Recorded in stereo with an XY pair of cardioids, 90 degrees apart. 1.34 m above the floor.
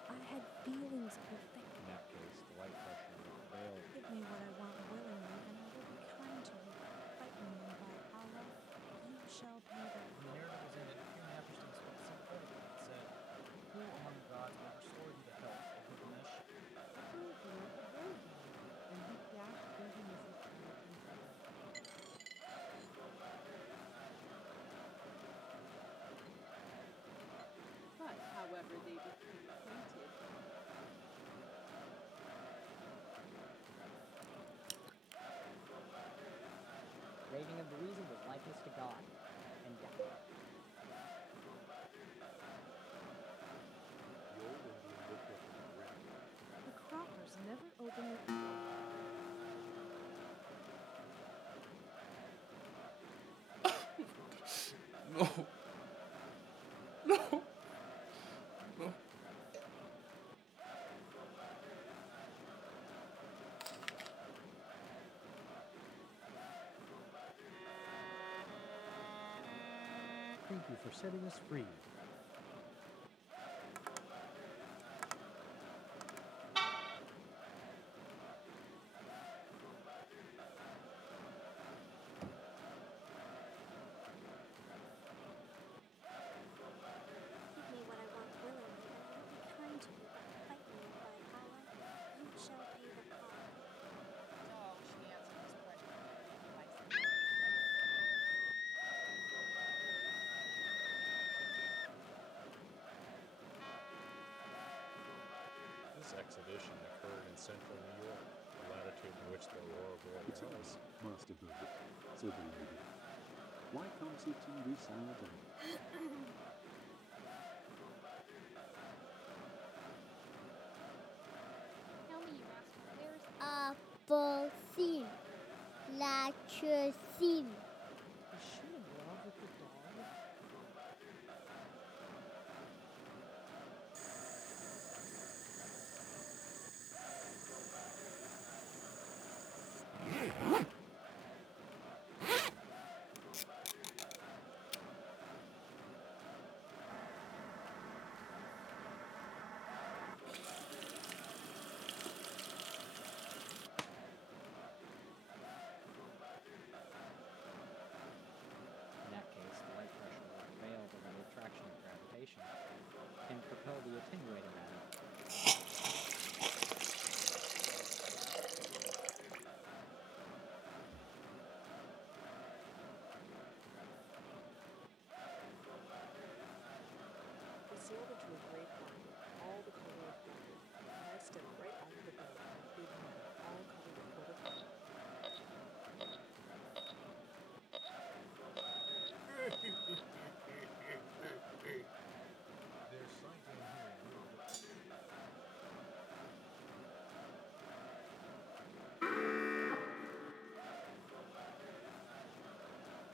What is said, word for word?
I had feelings of affection. In that case, the white pressure will prevail. Give me what I want willingly, and I will be kind to you. Frighten me by Allah, you shall pay them. The narrative was ended. King Nefertiti spoke sympathetically and said, "Who among the gods will restore you to health, O Gilgamesh?" And he dashed into Missus But, however, they became acquainted. Raving of the reason was likeness to God, and death. The old Indian looked up at the ground. The croppers never openly... No. No. No. Thank you for setting us free. This exhibition occurred in central New York, the latitude in which the aurora borealis is. Masterhood, said the lady. Why can't it be sound? Tell me, you master, where is Apocim, Latrocim. Is she in love with the dog? Can propel the attenuating matter. We sailed into a great harbor, all the color of gold, and I stepped right out of the boat on a big man, all covered with butterflies. There's something here.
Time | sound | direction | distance
0.1 | a woman speaking | 5° left | ?
1.8 | a man speaking | 5° left | ?
3.9 | a woman speaking | 40° right | ?
10.1 | a man speaking | 65° right | ?
16.9 | a woman speaking | 50° left | ?
21.7 | a dropped coin | 35° right | ?
28.0 | a woman speaking | 10° left | ?
34.2 | a crack | 60° right | ?
37.3 | a man speaking | 15° right | ?
40.0 | a cowbell | 60° right | ?
44.3 | a man speaking | 45° right | ?
46.7 | a woman speaking | 10° right | ?
48.3 | a guitar | 60° left | ?
53.6 | crying | 60° right | ?
59.5 | a cowbell | 65° right | ?
63.6 | chewing | 5° right | ?
67.5 | a violin | 55° right | ?
70.5 | a man speaking | 50° left | ?
73.8 | tapping | 55° right | ?
76.5 | a car horn | 25° right | ?
82.2 | knocking | 40° right | ?
87.6 | a woman speaking | 55° right | ?
94.5 | a woman speaking | 70° right | ?
96.9 | a scream | 50° left | ?
103.6 | a trumpet | 5° left | ?
106.0 | a man speaking | 40° right | ?
110.2 | a man speaking | 10° right | ?
115.6 | throat clearing | 15° right | ?
122.1 | a woman speaking | 45° right | ?
123.4 | singing | 15° left | ?
128.3 | a woman speaking | 45° left | ?
133.9 | boiling | 70° right | ?
139.9 | a zipper | 65° right | ?
143.2 | tape being pulled | 70° left | ?
146.9 | a bird | 60° right | ?
150.3 | a running tap | 60° right | ?
153.8 | a pop | straight ahead | ?
159.0 | a man speaking | 60° right | ?
164.9 | a hiss | 55° right | ?
170.9 | breathing | 50° right | ?
177.7 | a woman speaking | 40° right | ?
184.4 | an alarm | 15° right | ?
189.3 | laughter | 10° right | ?
192.9 | a man speaking | 45° right | ?
194.5 | a clunk | 35° right | ?
199.0 | an alarm | 35° left | ?